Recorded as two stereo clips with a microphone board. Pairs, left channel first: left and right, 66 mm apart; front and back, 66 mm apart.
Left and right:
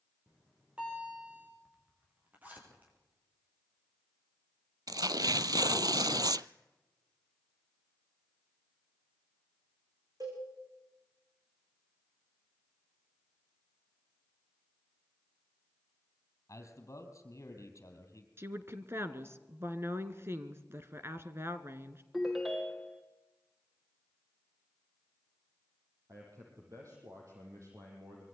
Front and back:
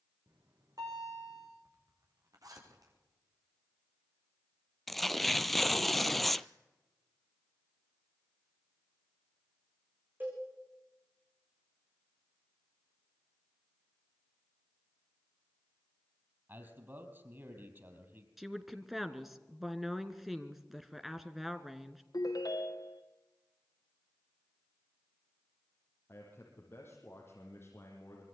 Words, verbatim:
She would confound us by knowing things that were out of our range. I have kept the best watch on Miss Lang more than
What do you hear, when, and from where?
0.3 s a bell: 165° right, 8.5 m
1.6 s a zipper: 155° right, 9 m
4.9 s tearing paper: 90° right, 0.5 m
10.2 s a cowbell: 120° right, 9 m
16.5 s a man speaking: 130° left, 4 m
18.4 s a woman speaking: 95° right, 1.7 m
22.1 s a ringtone: 5° right, 2.5 m
26.1 s a man speaking: 55° right, 5.5 m